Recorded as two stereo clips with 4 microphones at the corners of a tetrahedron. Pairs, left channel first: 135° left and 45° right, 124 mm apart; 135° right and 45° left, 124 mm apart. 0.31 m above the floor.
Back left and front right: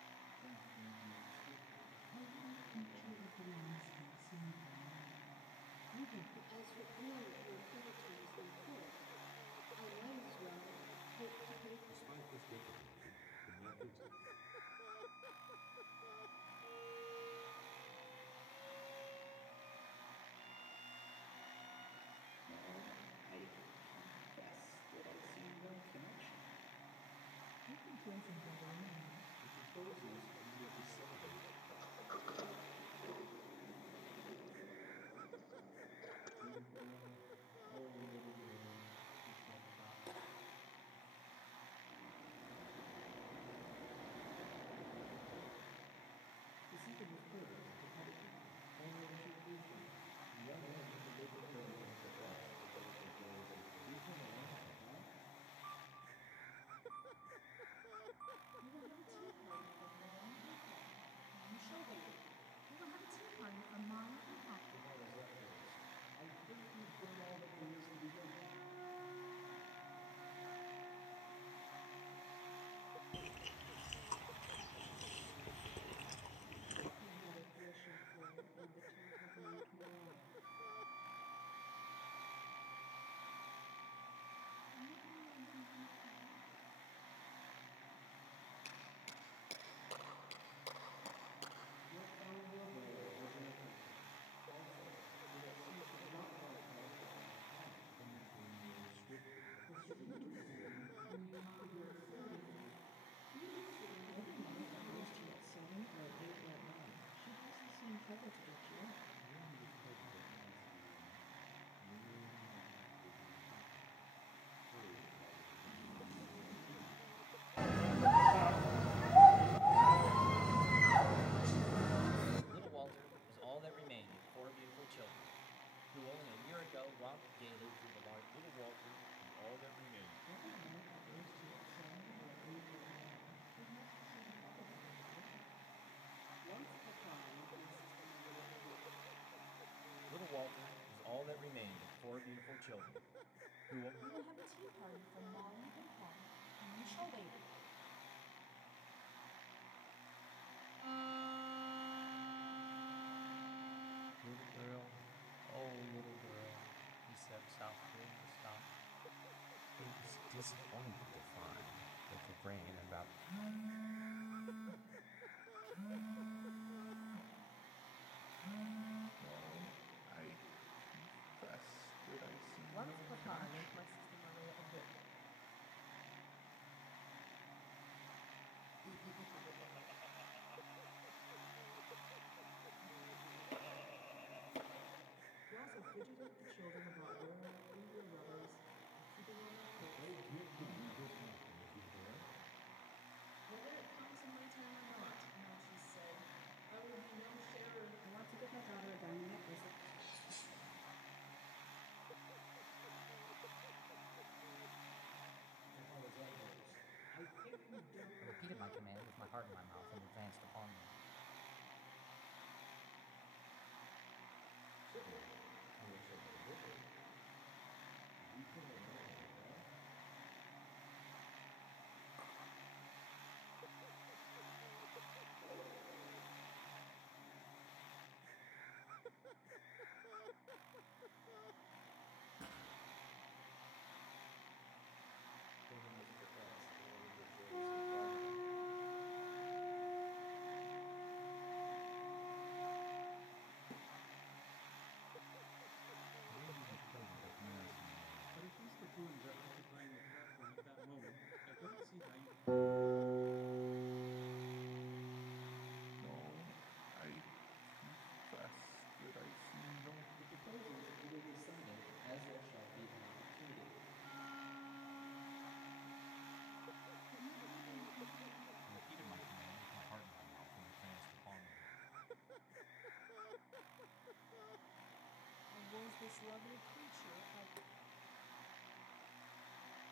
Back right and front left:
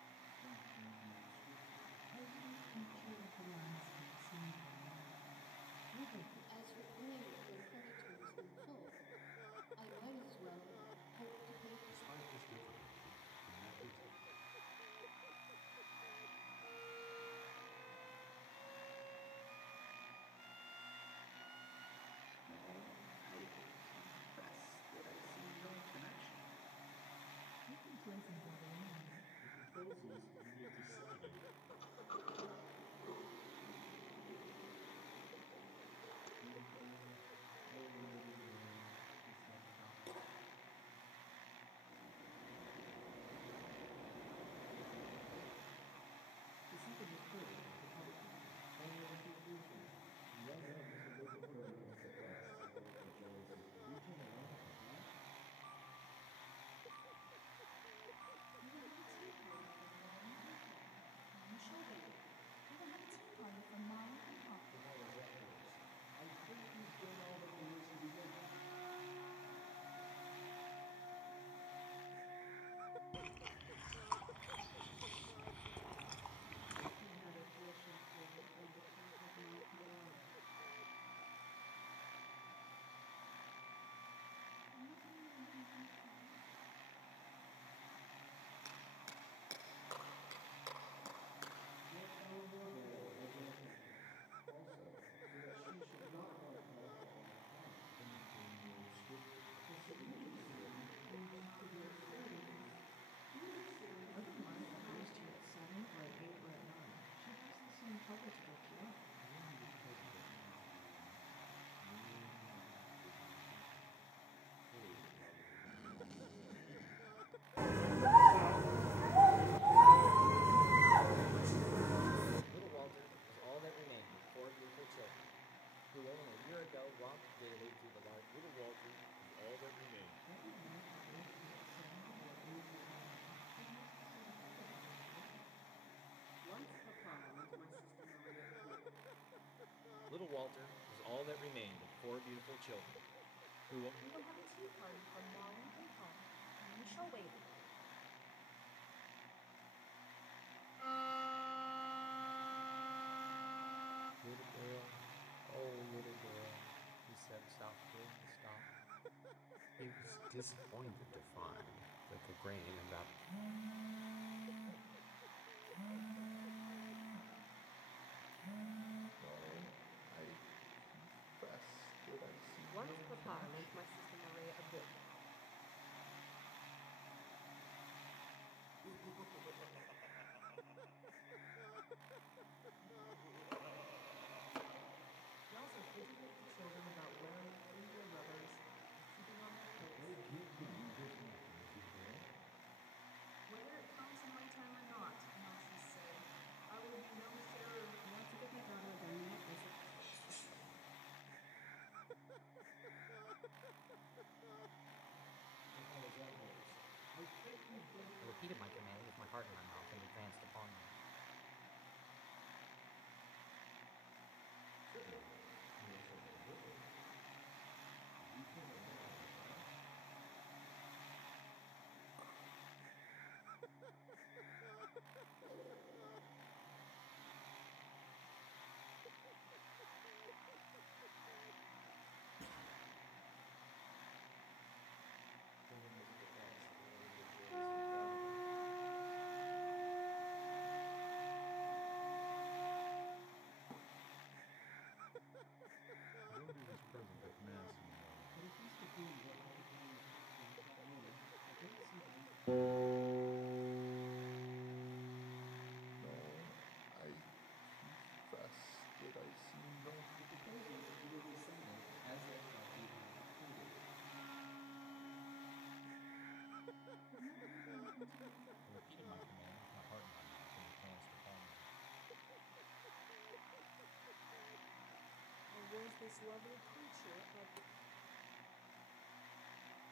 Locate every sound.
0.4 s a man speaking: 15° left, 5 m
2.1 s a woman speaking: 140° left, 2 m
6.3 s a woman speaking: straight behind, 3 m
11.9 s a man speaking: 20° right, 3 m
14.1 s a flute: 70° left, 3 m
16.6 s a violin: 40° right, 1.8 m
22.5 s a man speaking: 140° left, 5.5 m
27.7 s a woman speaking: 5° right, 3 m
29.4 s a man speaking: 45° left, 5 m
31.7 s a sliding door: 170° right, 3 m
36.4 s a man speaking: 10° left, 4 m
40.1 s boiling: 15° left, 9.5 m
46.7 s a man speaking: 130° left, 6 m
51.5 s a man speaking: 65° left, 5 m
53.7 s a man speaking: 105° left, 4 m
55.6 s a camera shutter: 20° left, 8 m
58.6 s a woman speaking: 10° left, 5 m
62.7 s a woman speaking: 105° right, 3 m
64.7 s a man speaking: 80° left, 8.5 m
68.4 s a flute: 15° left, 8.5 m
73.1 s chewing: 145° left, 1.1 m
77.0 s a woman speaking: 125° left, 5.5 m
80.4 s a flute: 100° right, 2 m
84.7 s a woman speaking: 10° right, 4 m
88.7 s a clap: 110° left, 5 m
91.9 s a man speaking: 70° left, 9 m
98.0 s a man speaking: 135° left, 7 m
99.7 s a woman speaking: 70° left, 10 m
104.1 s a woman speaking: 125° left, 3.5 m
109.2 s a man speaking: 110° left, 7 m
115.7 s a zipper: 140° left, 0.9 m
117.6 s a scream: 70° left, 1.0 m
122.5 s a man speaking: 140° right, 1.3 m
128.3 s a man speaking: 80° left, 0.9 m
130.3 s a woman speaking: 35° left, 8.5 m
136.4 s a woman speaking: 150° left, 4 m
140.1 s a man speaking: 55° right, 0.9 m
144.0 s a woman speaking: 60° right, 1.6 m
150.8 s a violin: 55° right, 0.9 m
154.2 s a man speaking: 40° left, 1.0 m
159.8 s a man speaking: 85° right, 1.2 m
163.2 s a phone buzzing: 35° left, 3 m
169.2 s a man speaking: 40° left, 1.7 m
172.7 s a woman speaking: 145° left, 1.1 m
178.8 s laughter: 65° left, 1.2 m
183.5 s chopping: 130° left, 3.5 m
185.5 s a woman speaking: 70° right, 2.5 m
189.8 s a man speaking: 90° left, 5.5 m
193.5 s a woman speaking: 25° right, 3 m
198.0 s a woman speaking: 15° left, 3.5 m
199.8 s a sneeze: 165° left, 1.7 m
205.7 s a man speaking: 120° left, 6.5 m
208.2 s a man speaking: 20° right, 1.1 m
214.9 s a man speaking: 5° right, 4 m
218.2 s a man speaking: 65° left, 5 m
222.2 s a clink: 25° left, 8.5 m
225.4 s a whoosh: 15° left, 6.5 m
232.4 s a pop: 10° left, 9 m
235.7 s a man speaking: 40° left, 7.5 m
237.5 s a flute: 150° left, 1.7 m
243.7 s a thud: 145° left, 1.5 m
246.3 s a man speaking: 60° right, 1.1 m
248.3 s a man speaking: 50° left, 3 m
252.5 s a guitar: 20° left, 2.5 m
256.0 s a man speaking: 110° right, 1.1 m
260.2 s a man speaking: 10° left, 4.5 m
264.0 s a violin: 55° left, 7 m
267.1 s a woman speaking: 115° left, 7 m
268.7 s a man speaking: 130° right, 1.5 m
275.5 s a woman speaking: 90° left, 1.0 m
277.6 s boiling: 5° left, 1.2 m